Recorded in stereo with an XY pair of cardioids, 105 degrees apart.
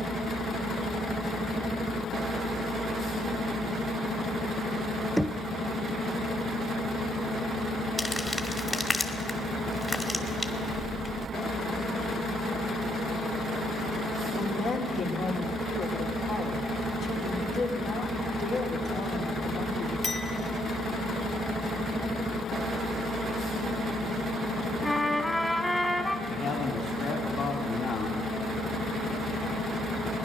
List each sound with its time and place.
5.2 s knocking: 5° right, 0.6 m
8.0 s crumpling: 15° left, 1.3 m
14.3 s a woman speaking: 70° left, 3 m
20.0 s a clink: 25° left, 2 m
24.8 s a trumpet: 5° left, 1.3 m
26.3 s a man speaking: 60° left, 1.9 m